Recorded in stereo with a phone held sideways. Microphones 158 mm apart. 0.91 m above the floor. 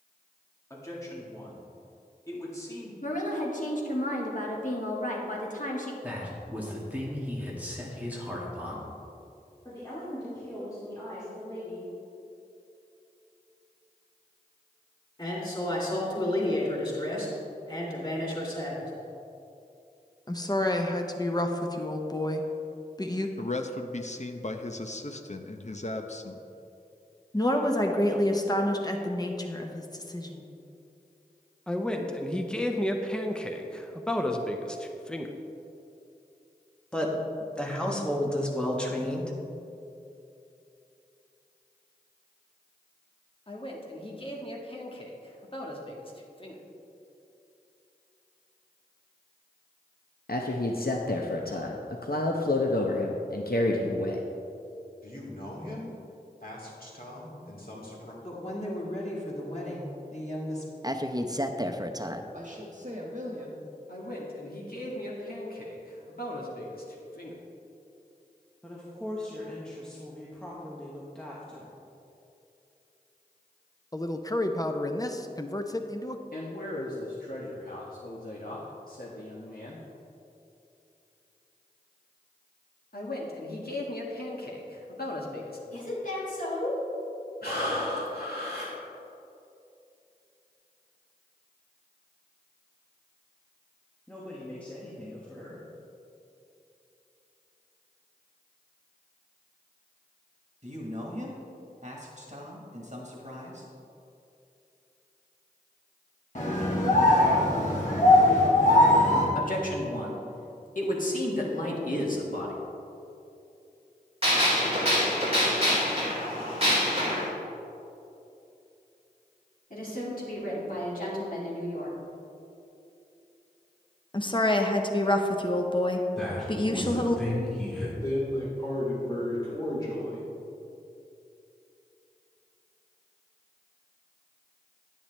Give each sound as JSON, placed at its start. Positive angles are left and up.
{"t": 0.7, "sound": "a man speaking", "side_deg": 20, "distance_m": 2.0}
{"t": 3.0, "sound": "a woman speaking", "side_deg": 55, "distance_m": 1.4}
{"t": 6.0, "sound": "a man speaking", "side_deg": -10, "distance_m": 2.0}
{"t": 9.7, "sound": "a woman speaking", "side_deg": 20, "distance_m": 2.5}
{"t": 15.2, "sound": "a man speaking", "side_deg": 30, "distance_m": 3.0}
{"t": 20.3, "sound": "a woman speaking", "side_deg": 25, "distance_m": 0.7}
{"t": 23.4, "sound": "a man speaking", "side_deg": 45, "distance_m": 0.6}
{"t": 27.3, "sound": "a woman speaking", "side_deg": 25, "distance_m": 0.7}
{"t": 31.7, "sound": "a man speaking", "side_deg": 5, "distance_m": 0.7}
{"t": 36.9, "sound": "a woman speaking", "side_deg": 5, "distance_m": 1.3}
{"t": 43.5, "sound": "a man speaking", "side_deg": 35, "distance_m": 1.4}
{"t": 50.3, "sound": "a man speaking", "side_deg": 70, "distance_m": 0.7}
{"t": 55.0, "sound": "a man speaking", "side_deg": 65, "distance_m": 2.5}
{"t": 58.2, "sound": "a woman speaking", "side_deg": 45, "distance_m": 2.0}
{"t": 60.8, "sound": "a man speaking", "side_deg": -25, "distance_m": 0.6}
{"t": 62.3, "sound": "a woman speaking", "side_deg": -50, "distance_m": 1.4}
{"t": 63.9, "sound": "a man speaking", "side_deg": 70, "distance_m": 1.5}
{"t": 68.6, "sound": "a woman speaking", "side_deg": 5, "distance_m": 1.1}
{"t": 73.9, "sound": "a man speaking", "side_deg": 20, "distance_m": 0.5}
{"t": 76.3, "sound": "a man speaking", "side_deg": 65, "distance_m": 1.2}
{"t": 82.9, "sound": "a man speaking", "side_deg": 75, "distance_m": 1.6}
{"t": 85.7, "sound": "a woman speaking", "side_deg": 55, "distance_m": 3.5}
{"t": 87.4, "sound": "breathing", "side_deg": 80, "distance_m": 3.5}
{"t": 94.1, "sound": "a man speaking", "side_deg": 10, "distance_m": 1.5}
{"t": 100.6, "sound": "a man speaking", "side_deg": -50, "distance_m": 1.3}
{"t": 106.3, "sound": "a scream", "side_deg": 50, "distance_m": 1.3}
{"t": 109.3, "sound": "a man speaking", "side_deg": 60, "distance_m": 1.8}
{"t": 114.2, "sound": "a gunshot", "side_deg": -40, "distance_m": 3.5}
{"t": 119.7, "sound": "a woman speaking", "side_deg": 60, "distance_m": 2.5}
{"t": 124.1, "sound": "a woman speaking", "side_deg": 30, "distance_m": 0.8}
{"t": 126.2, "sound": "a man speaking", "side_deg": 5, "distance_m": 2.5}
{"t": 128.0, "sound": "a man speaking", "side_deg": 25, "distance_m": 3.5}